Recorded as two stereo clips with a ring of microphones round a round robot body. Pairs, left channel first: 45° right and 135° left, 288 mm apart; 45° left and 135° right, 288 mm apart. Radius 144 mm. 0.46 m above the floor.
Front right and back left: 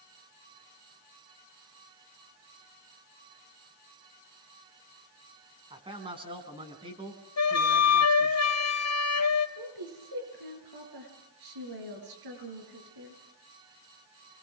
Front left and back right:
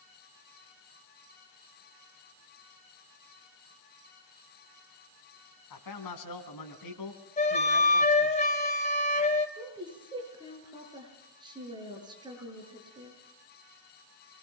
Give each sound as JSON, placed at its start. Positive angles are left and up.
{"t": 5.7, "sound": "a man speaking", "azimuth_deg": 60, "distance_m": 3.5}
{"t": 7.4, "sound": "a flute", "azimuth_deg": -20, "distance_m": 1.5}
{"t": 9.6, "sound": "a woman speaking", "azimuth_deg": 150, "distance_m": 7.0}